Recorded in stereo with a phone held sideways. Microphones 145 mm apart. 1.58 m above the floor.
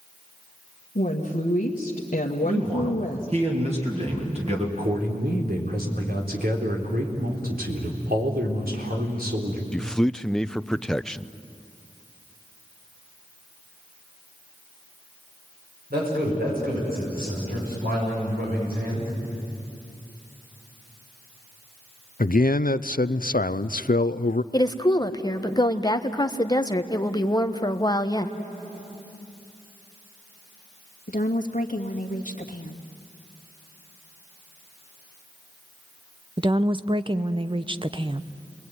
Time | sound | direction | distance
0.9 | a woman speaking | 65° left (ahead or behind) | 1.8 m
2.4 | a man speaking | 45° right (ahead or behind) | 3 m
4.8 | a man speaking | 85° right | 4 m
9.7 | a man speaking | 5° left (ahead or behind) | 0.5 m
15.9 | a man speaking | 80° right | 7 m
22.2 | a man speaking | 70° left (ahead or behind) | 0.6 m
24.5 | a woman speaking | 25° left (ahead or behind) | 1.2 m
31.1 | a woman speaking | 60° left (ahead or behind) | 2.0 m
36.4 | a woman speaking | 35° right (ahead or behind) | 0.8 m